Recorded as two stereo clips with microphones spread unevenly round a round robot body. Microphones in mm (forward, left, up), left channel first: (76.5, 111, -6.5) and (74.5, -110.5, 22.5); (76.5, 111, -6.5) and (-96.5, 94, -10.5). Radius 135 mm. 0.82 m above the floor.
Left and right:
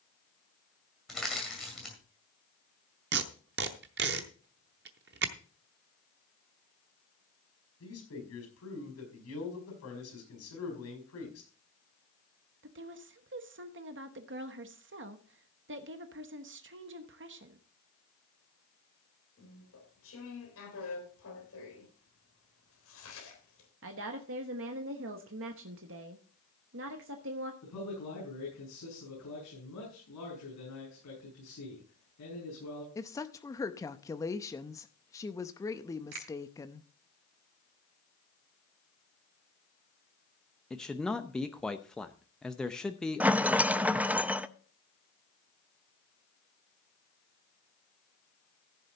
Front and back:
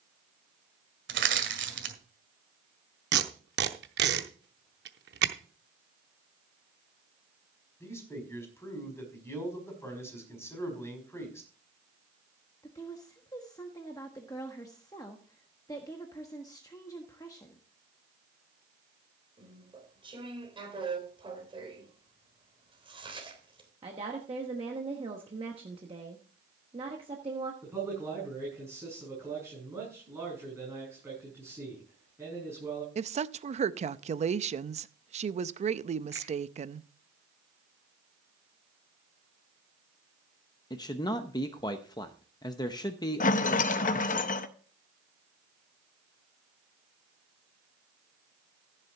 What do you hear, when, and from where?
1.1 s crushing: straight behind, 2 m
3.1 s tape being pulled: 135° right, 0.6 m
7.8 s a man speaking: 80° left, 5 m
12.6 s a woman speaking: 65° right, 1.2 m
19.4 s chewing: 125° left, 3.5 m
23.8 s a woman speaking: 115° right, 0.9 m
27.6 s a man speaking: 110° left, 6.5 m
33.0 s a woman speaking: 155° left, 0.5 m
36.1 s a finger snap: 95° right, 4 m
40.7 s a man speaking: 30° left, 0.7 m
43.2 s a rattle: straight ahead, 0.5 m